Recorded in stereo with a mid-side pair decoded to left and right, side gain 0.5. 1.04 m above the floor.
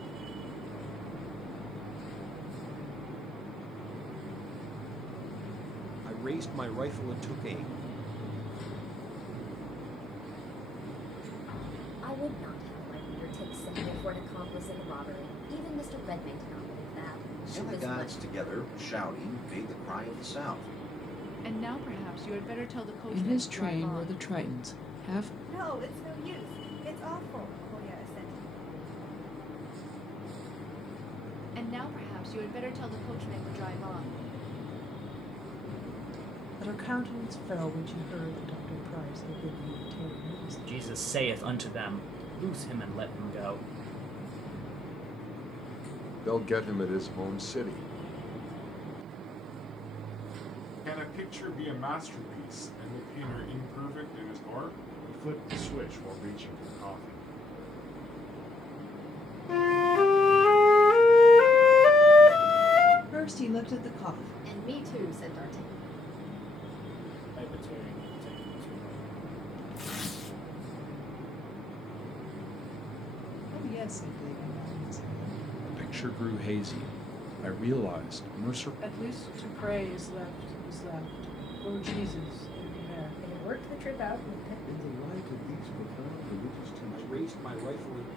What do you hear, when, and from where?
6.0 s a man speaking: 20° right, 0.5 m
12.0 s a woman speaking: 45° left, 1.7 m
17.5 s a man speaking: 20° left, 1.9 m
21.4 s a woman speaking: 5° left, 0.5 m
23.1 s a woman speaking: 20° left, 0.8 m
25.5 s a woman speaking: 10° left, 3 m
31.6 s a woman speaking: 15° right, 1.1 m
36.6 s a woman speaking: 10° left, 1.3 m
40.7 s a man speaking: 40° right, 0.9 m
46.2 s a man speaking: 20° left, 0.7 m
50.9 s a man speaking: 40° left, 2 m
55.1 s a man speaking: 10° right, 1.1 m
59.5 s a flute: 30° left, 0.9 m
63.1 s a woman speaking: 35° left, 1.2 m
64.4 s a woman speaking: 5° left, 2.5 m
67.4 s tearing paper: 35° left, 0.9 m
73.5 s a woman speaking: 45° left, 0.9 m
75.7 s a man speaking: 15° left, 0.7 m
78.8 s a woman speaking: 15° left, 2.5 m
83.2 s a woman speaking: 65° left, 1.4 m
84.7 s a man speaking: 50° left, 0.9 m
86.9 s a man speaking: 5° left, 1.5 m